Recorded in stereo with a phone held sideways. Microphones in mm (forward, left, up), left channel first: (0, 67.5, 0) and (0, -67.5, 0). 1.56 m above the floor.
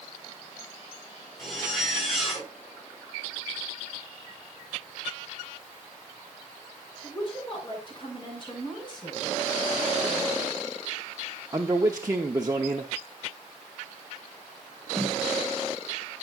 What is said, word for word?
Would you not like to come and enter my city? Under which king, Bezonian?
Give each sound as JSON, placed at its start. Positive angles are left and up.
{"t": 1.4, "sound": "a zipper", "side_deg": 0, "distance_m": 7.0}
{"t": 7.0, "sound": "a woman speaking", "side_deg": 35, "distance_m": 7.0}
{"t": 11.5, "sound": "a man speaking", "side_deg": -25, "distance_m": 1.0}
{"t": 14.9, "sound": "a snare drum", "side_deg": 5, "distance_m": 1.9}